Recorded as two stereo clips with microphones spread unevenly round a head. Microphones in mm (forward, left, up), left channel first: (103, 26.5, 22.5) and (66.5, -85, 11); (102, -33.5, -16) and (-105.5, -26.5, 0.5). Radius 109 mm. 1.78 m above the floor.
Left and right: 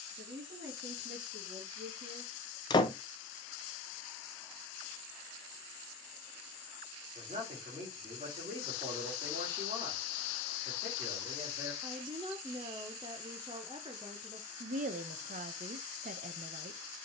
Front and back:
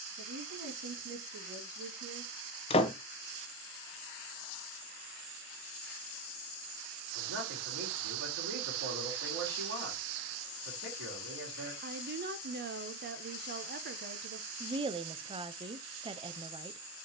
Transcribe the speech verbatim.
The reason I think Mister Woods was here. There's nothing for me to do but to leave the poor little thing where she was. Particularly as there... I do not know that we shall ever go to the... Really, Miss Crosby, said Edna White,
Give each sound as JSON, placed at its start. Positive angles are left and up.
{"t": 0.2, "sound": "a woman speaking", "azimuth_deg": -155, "distance_m": 3.0}
{"t": 2.7, "sound": "a door slam", "azimuth_deg": 55, "distance_m": 0.8}
{"t": 7.2, "sound": "a man speaking", "azimuth_deg": -175, "distance_m": 4.0}
{"t": 11.8, "sound": "a woman speaking", "azimuth_deg": -170, "distance_m": 0.9}
{"t": 14.6, "sound": "a woman speaking", "azimuth_deg": -125, "distance_m": 0.8}